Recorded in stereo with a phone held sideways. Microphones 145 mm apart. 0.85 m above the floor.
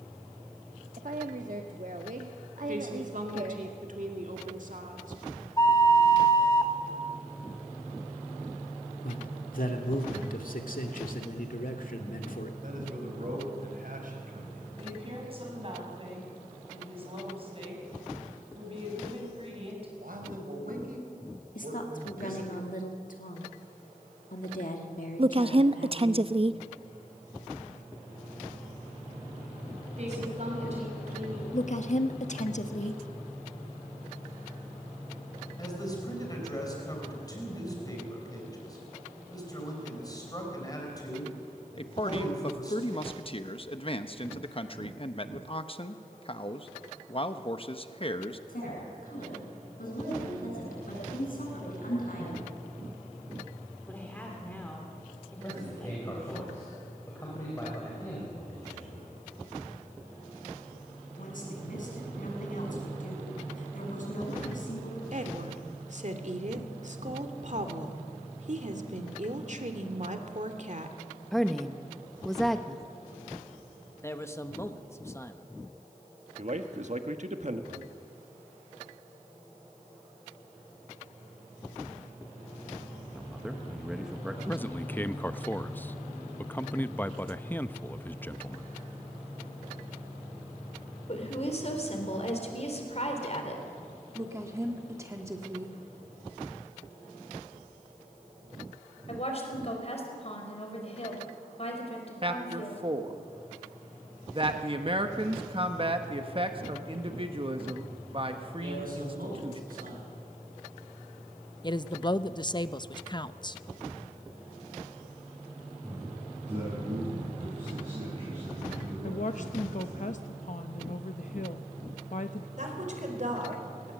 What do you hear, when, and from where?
1.0 s a woman speaking: 60° right (ahead or behind), 1.2 m
2.7 s a woman speaking: 65° right (ahead or behind), 2 m
5.6 s a flute: 25° left (ahead or behind), 2 m
9.0 s a man speaking: 75° left (ahead or behind), 2.5 m
12.6 s a man speaking: 70° right (ahead or behind), 5 m
14.8 s a woman speaking: 40° right (ahead or behind), 6.5 m
20.0 s a man speaking: 80° right, 5 m
21.6 s a woman speaking: 65° left (ahead or behind), 2.0 m
25.2 s a woman speaking: 40° right (ahead or behind), 0.6 m
30.0 s a woman speaking: 50° right (ahead or behind), 4.5 m
31.5 s a woman speaking: 55° left (ahead or behind), 1.4 m
35.6 s a man speaking: 25° left (ahead or behind), 5.5 m
41.8 s a man speaking: 40° left (ahead or behind), 1.0 m
48.5 s a woman speaking: 80° left, 9 m
53.9 s a woman speaking: 15° left (ahead or behind), 2.5 m
55.4 s a man speaking: 20° left (ahead or behind), 5.5 m
61.2 s a woman speaking: 65° left (ahead or behind), 6.5 m
65.1 s a woman speaking: 55° right (ahead or behind), 2 m
71.3 s a woman speaking: centre (ahead or behind), 1.1 m
74.0 s a man speaking: 20° left (ahead or behind), 1.2 m
76.4 s a man speaking: 55° right (ahead or behind), 1.4 m
83.1 s a man speaking: 5° right (ahead or behind), 1.3 m
84.5 s a man speaking: 10° left (ahead or behind), 0.6 m
91.1 s a woman speaking: 50° left (ahead or behind), 3.5 m
94.2 s a woman speaking: 20° right (ahead or behind), 1.4 m
99.1 s a woman speaking: 45° left (ahead or behind), 4.5 m
102.2 s a man speaking: 40° right (ahead or behind), 1.4 m
108.6 s a man speaking: 75° right (ahead or behind), 7.5 m
111.6 s a woman speaking: 30° left (ahead or behind), 0.6 m
115.8 s a man speaking: 35° right (ahead or behind), 10 m
119.0 s a woman speaking: 60° left (ahead or behind), 0.7 m
122.6 s a woman speaking: 60° right (ahead or behind), 4.5 m